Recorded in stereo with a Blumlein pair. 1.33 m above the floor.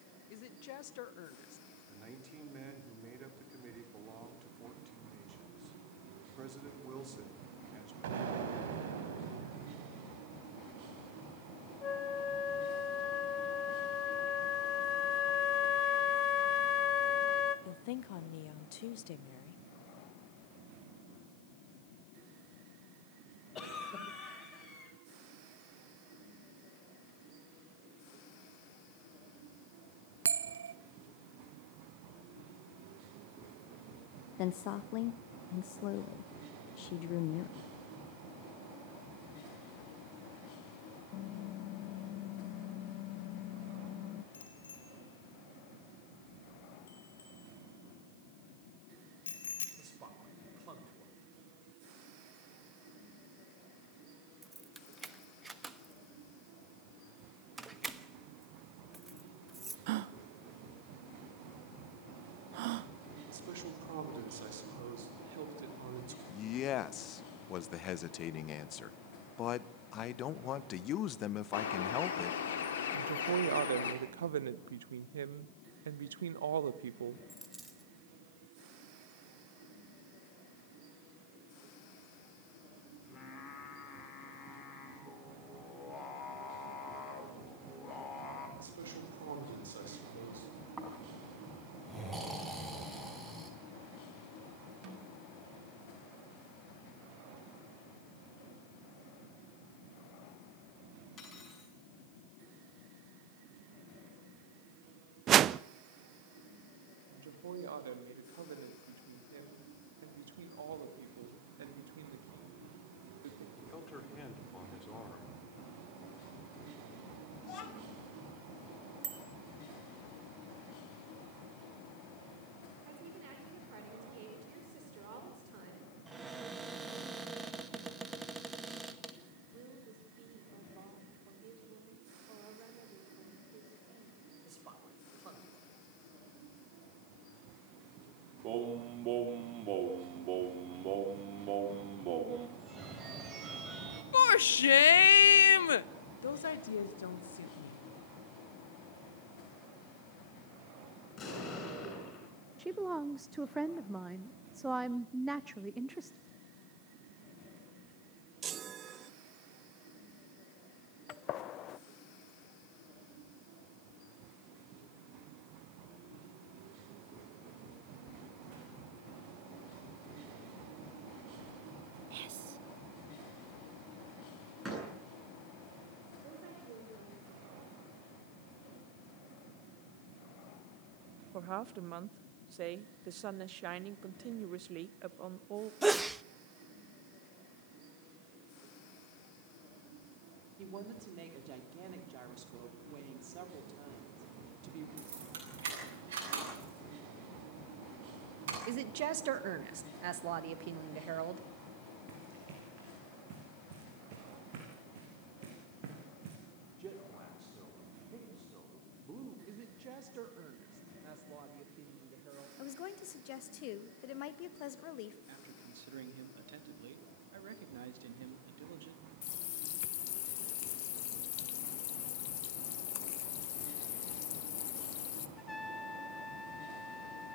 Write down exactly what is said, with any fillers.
Is it jest or earnest? The nineteen men who made up the committee belong to fourteen nations. President Wilson has You'll think on me on Tuesday, Mary. Then softly and slowly, she drew nearer. The spotlight clung to her. Special providence, I suppose, helped it on its way. Yes, was the hesitating answer. But I don't want to use them if I can help it. And Jehoiada made a covenant between him and between all the people. Special providence, I suppose. Jehoiada made a covenant between him and between all the people and between the king. He felt her hand upon his arm. Has he been acting a part of engaged to your sister all this time? Will this be a balm for his wound or a remedy for his pain? The spotlight clung to her. Boom, boom, boom, boom, boom, boom, boom. For shame! Those ideas don't suit me. She belongs to a friend of mine, so I'm naturally interested. For half the month, say, the sun is shining continuously upon all. He wanted to make a gigantic gyroscope weighing several tons to be. Is it jest or earnest? Asked Lottie, appealing to Harold. Jet black stone, pink stone, blue. Is it jest or earnest? Asked Lottie, appealing to Harold. I was going to suggest, too, that it might be a pleasant relief. After considering him attentively, I recognized in him a diligent...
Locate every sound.
0.3 s a woman speaking: 45° left, 1.1 m
1.9 s a man speaking: 25° right, 4 m
8.0 s an explosion: 60° right, 3.5 m
11.8 s a flute: 35° left, 1.6 m
17.6 s a woman speaking: 50° left, 0.6 m
23.6 s a cough: 15° left, 7.5 m
30.2 s a bell: 70° right, 0.6 m
34.4 s a woman speaking: 45° left, 0.5 m
41.1 s typing on a keyboard: 35° left, 1.0 m
44.3 s a bicycle bell: 65° left, 3.5 m
49.8 s a man speaking: 25° right, 7.5 m
54.4 s keys jangling: 5° right, 1.2 m
59.9 s a gasp: 50° right, 0.8 m
63.3 s a man speaking: 55° right, 3.5 m
66.3 s a man speaking: 35° left, 0.7 m
71.5 s a bird: 55° left, 3 m
72.9 s a woman speaking: 65° right, 0.8 m
77.3 s a dropped coin: 5° right, 2.5 m
83.0 s singing: 25° left, 5 m
88.6 s a man speaking: 65° right, 5 m
90.8 s snoring: 5° right, 4.5 m
94.8 s a snare drum: 30° right, 4.5 m
101.2 s cutlery clinking: 20° left, 6.5 m
105.3 s a whoosh: 25° right, 0.5 m
107.1 s a woman speaking: 65° right, 2.5 m
113.6 s a man speaking: 15° left, 4.5 m
117.4 s a child speaking: 35° left, 4 m
119.0 s a bicycle bell: 35° right, 4 m
122.8 s a woman speaking: 45° right, 5.5 m
126.1 s a cupboard door: 10° right, 1.9 m
129.5 s a woman speaking: 45° right, 4.5 m
134.4 s a man speaking: 30° right, 5.5 m
138.4 s singing: 40° right, 3 m
142.6 s a phone ringing: 20° right, 4.5 m
144.1 s a shout: 65° left, 0.5 m
146.2 s a woman speaking: 65° left, 1.4 m
151.1 s an explosion: 30° left, 7 m
152.6 s a woman speaking: 5° right, 0.6 m
158.4 s a chime: 25° right, 0.6 m
161.1 s a gunshot: 35° left, 0.6 m
167.9 s footsteps: 45° right, 6.5 m
172.1 s whispering: 55° right, 0.5 m
174.7 s a door slam: 5° right, 9.5 m
176.2 s a woman speaking: 45° right, 5 m
181.3 s a woman speaking: 40° right, 0.7 m
185.8 s a sneeze: 5° right, 0.6 m
190.6 s a woman speaking: 40° right, 4 m
195.0 s keys jangling: 60° right, 9 m
198.7 s a woman speaking: 50° right, 1.6 m
202.1 s running footsteps: 50° right, 6 m
206.8 s a man speaking: 20° right, 4 m
209.5 s a woman speaking: 35° right, 1.8 m
212.6 s a woman speaking: 45° left, 1.3 m
215.3 s a man speaking: 60° right, 1.8 m
219.2 s a running tap: 50° left, 0.9 m
225.4 s a trumpet: 15° left, 0.8 m